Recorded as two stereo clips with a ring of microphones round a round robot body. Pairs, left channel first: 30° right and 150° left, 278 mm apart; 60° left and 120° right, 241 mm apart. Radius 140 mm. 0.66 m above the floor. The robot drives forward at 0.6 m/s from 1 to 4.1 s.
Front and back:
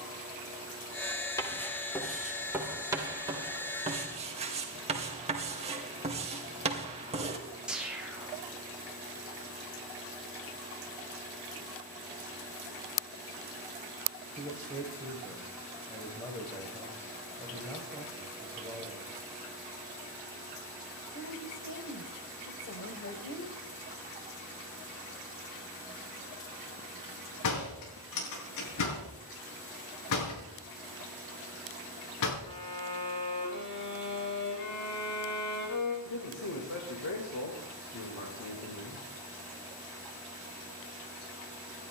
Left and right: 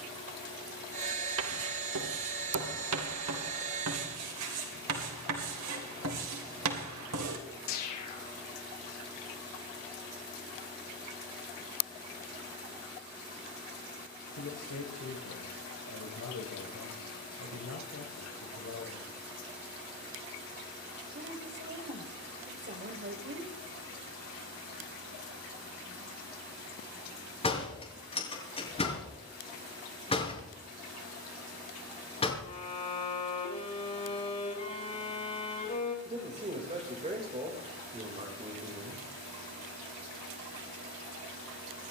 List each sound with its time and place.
1.4 s writing: 110° right, 1.9 m; by 7.4 s 145° right, 3 m
7.7 s a whoosh: 65° left, 4 m
14.4 s a man speaking: 50° left, 3 m
21.1 s a woman speaking: 75° right, 3 m
27.4 s a door slam: 5° right, 7 m
32.4 s a violin: straight ahead, 6 m
36.0 s a man speaking: 60° right, 3.5 m